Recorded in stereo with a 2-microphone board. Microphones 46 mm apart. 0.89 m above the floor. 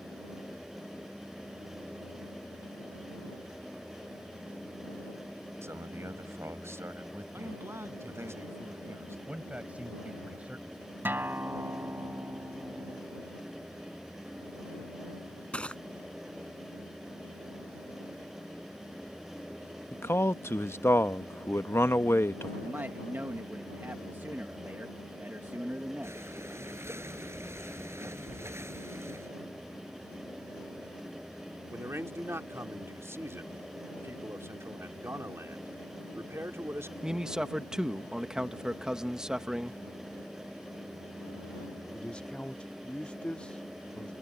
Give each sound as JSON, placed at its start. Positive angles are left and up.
{"t": 5.6, "sound": "a man speaking", "side_deg": -75}
{"t": 7.3, "sound": "a man speaking", "side_deg": -65}
{"t": 9.3, "sound": "a man speaking", "side_deg": -30}
{"t": 11.1, "sound": "a guitar", "side_deg": -45}
{"t": 15.5, "sound": "crushing", "side_deg": 25}
{"t": 19.9, "sound": "a man speaking", "side_deg": 60}
{"t": 22.6, "sound": "a man speaking", "side_deg": -45}
{"t": 26.0, "sound": "breathing", "side_deg": -70}
{"t": 31.7, "sound": "a man speaking", "side_deg": -70}
{"t": 37.0, "sound": "a man speaking", "side_deg": -15}
{"t": 41.9, "sound": "a man speaking", "side_deg": 25}